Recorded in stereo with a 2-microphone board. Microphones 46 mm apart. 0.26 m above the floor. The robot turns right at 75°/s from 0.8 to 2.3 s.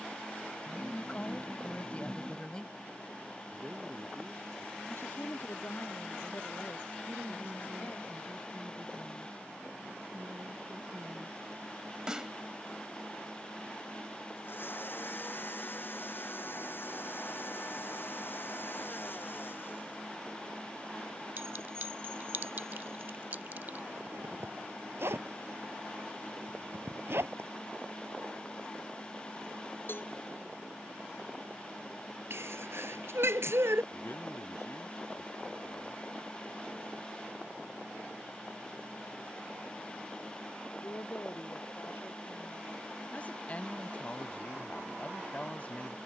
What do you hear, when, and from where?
0.7 s a woman speaking: 30° left; by 2.8 s 140° left
3.5 s a man speaking: 30° right (ahead or behind)
4.9 s a woman speaking: 55° left (ahead or behind)
7.1 s a woman speaking: 45° right (ahead or behind)
12.1 s a snare drum: 15° right (ahead or behind)
14.4 s a blender: 55° left (ahead or behind)
21.4 s a clink: 40° right (ahead or behind)
24.0 s a zipper: 65° right (ahead or behind)
29.9 s a cowbell: 50° left (ahead or behind)
32.3 s a sneeze: 65° right (ahead or behind)
33.9 s a man speaking: 65° left (ahead or behind)
40.7 s a woman speaking: 65° left (ahead or behind)
43.1 s a woman speaking: 35° left (ahead or behind)